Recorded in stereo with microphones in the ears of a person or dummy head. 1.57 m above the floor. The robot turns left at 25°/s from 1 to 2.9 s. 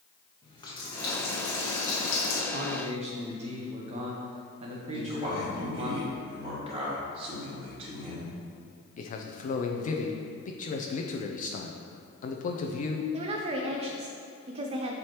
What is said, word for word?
Motivation and deed were gone, and the In preacher quiet New Guinea, Muhammad remarked I soothingly to him. It has a flowing, vivid, picturesque literary style. On the point of view, they were not very anxious because they had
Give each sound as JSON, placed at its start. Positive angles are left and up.
{"t": 0.4, "sound": "a running tap", "azimuth_deg": 155, "distance_m": 1.2}
{"t": 2.5, "sound": "a man speaking", "side_deg": -50, "distance_m": 1.0}
{"t": 4.9, "sound": "a man speaking", "side_deg": -30, "distance_m": 2.0}
{"t": 9.0, "sound": "a man speaking", "side_deg": 40, "distance_m": 0.6}
{"t": 13.1, "sound": "a woman speaking", "side_deg": -40, "distance_m": 0.6}